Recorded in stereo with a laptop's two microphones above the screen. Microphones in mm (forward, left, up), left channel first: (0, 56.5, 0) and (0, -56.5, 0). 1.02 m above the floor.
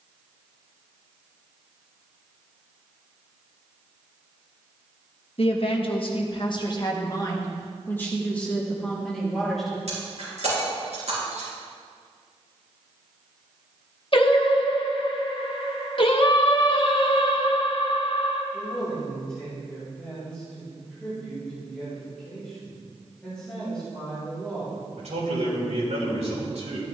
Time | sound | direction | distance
5.4 | a woman speaking | 55° left (ahead or behind) | 1.3 m
9.9 | breaking glass | 70° right (ahead or behind) | 4.5 m
14.1 | singing | 50° left (ahead or behind) | 1.4 m
18.5 | a man speaking | 10° left (ahead or behind) | 4.5 m
25.0 | a man speaking | 75° right (ahead or behind) | 4.5 m